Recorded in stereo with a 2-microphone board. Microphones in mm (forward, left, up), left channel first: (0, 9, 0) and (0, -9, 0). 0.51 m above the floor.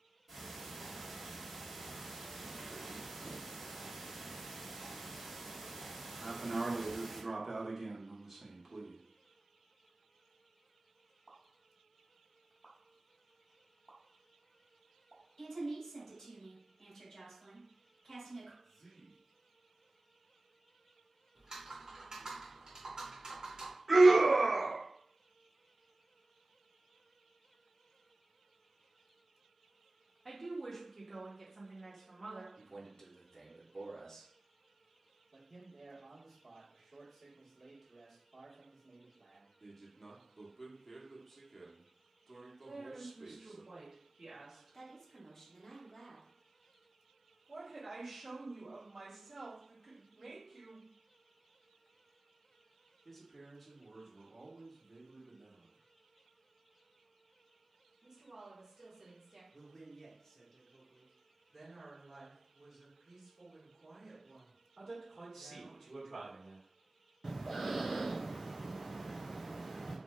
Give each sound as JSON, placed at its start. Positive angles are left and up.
{"t": 0.3, "sound": "ticking", "side_deg": -20, "distance_m": 2.0}
{"t": 6.2, "sound": "a man speaking", "side_deg": -15, "distance_m": 0.7}
{"t": 11.3, "sound": "a pop", "side_deg": 10, "distance_m": 0.7}
{"t": 15.4, "sound": "a woman speaking", "side_deg": 15, "distance_m": 1.9}
{"t": 18.6, "sound": "a man speaking", "side_deg": 5, "distance_m": 1.4}
{"t": 21.4, "sound": "typing on a keyboard", "side_deg": -50, "distance_m": 1.0}
{"t": 23.9, "sound": "a scream", "side_deg": -10, "distance_m": 1.0}
{"t": 30.2, "sound": "a woman speaking", "side_deg": 5, "distance_m": 0.7}
{"t": 32.6, "sound": "a man speaking", "side_deg": 35, "distance_m": 0.8}
{"t": 35.3, "sound": "a man speaking", "side_deg": 5, "distance_m": 1.3}
{"t": 39.6, "sound": "a man speaking", "side_deg": 20, "distance_m": 0.8}
{"t": 42.6, "sound": "a woman speaking", "side_deg": -40, "distance_m": 1.3}
{"t": 44.7, "sound": "a woman speaking", "side_deg": 20, "distance_m": 0.8}
{"t": 47.5, "sound": "a woman speaking", "side_deg": -15, "distance_m": 1.8}
{"t": 53.0, "sound": "a man speaking", "side_deg": 10, "distance_m": 0.9}
{"t": 58.0, "sound": "a woman speaking", "side_deg": -35, "distance_m": 1.3}
{"t": 59.5, "sound": "a man speaking", "side_deg": 15, "distance_m": 1.2}
{"t": 61.5, "sound": "a woman speaking", "side_deg": -25, "distance_m": 1.9}
{"t": 64.8, "sound": "a man speaking", "side_deg": 0, "distance_m": 1.8}
{"t": 67.2, "sound": "breathing", "side_deg": -25, "distance_m": 1.8}